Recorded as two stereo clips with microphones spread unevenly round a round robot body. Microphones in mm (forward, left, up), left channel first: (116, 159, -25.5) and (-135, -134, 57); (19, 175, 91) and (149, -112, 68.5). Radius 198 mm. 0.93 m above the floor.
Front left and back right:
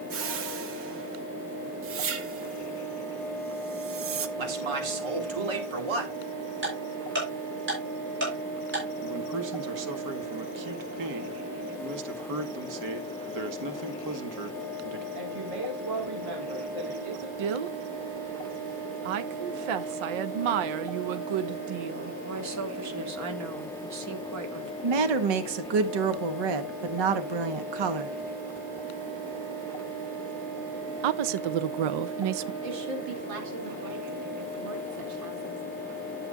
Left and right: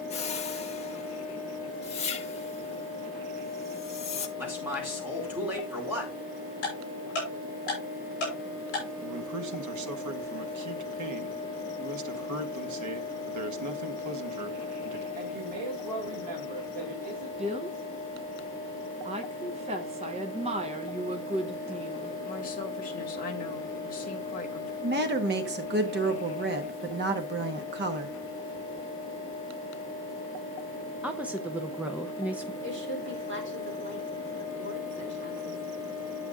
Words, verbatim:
Bless my soul, too late for what? When persons are suffering from acute pain, you must have heard them say that there is nothing pleasanter than to... And you may as well remember that it is... Bill, I confess I admire you a good deal. My selfishness, I know, you seem quite... Madder makes a good durable red, but not a brilliant color. Opposite the little grove, in a... It should be flashed.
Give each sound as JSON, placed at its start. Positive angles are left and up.
{"t": 0.1, "sound": "a whoosh", "azimuth_deg": 175, "distance_m": 0.9}
{"t": 4.4, "sound": "a man speaking", "azimuth_deg": -150, "distance_m": 2.5}
{"t": 6.6, "sound": "ticking", "azimuth_deg": 170, "distance_m": 6.5}
{"t": 9.0, "sound": "a man speaking", "azimuth_deg": -85, "distance_m": 1.4}
{"t": 15.2, "sound": "a woman speaking", "azimuth_deg": -95, "distance_m": 1.9}
{"t": 17.4, "sound": "a woman speaking", "azimuth_deg": -130, "distance_m": 0.8}
{"t": 22.2, "sound": "a woman speaking", "azimuth_deg": 180, "distance_m": 1.7}
{"t": 24.8, "sound": "a woman speaking", "azimuth_deg": -110, "distance_m": 1.1}
{"t": 31.0, "sound": "a woman speaking", "azimuth_deg": -145, "distance_m": 0.5}
{"t": 32.6, "sound": "a woman speaking", "azimuth_deg": -125, "distance_m": 2.5}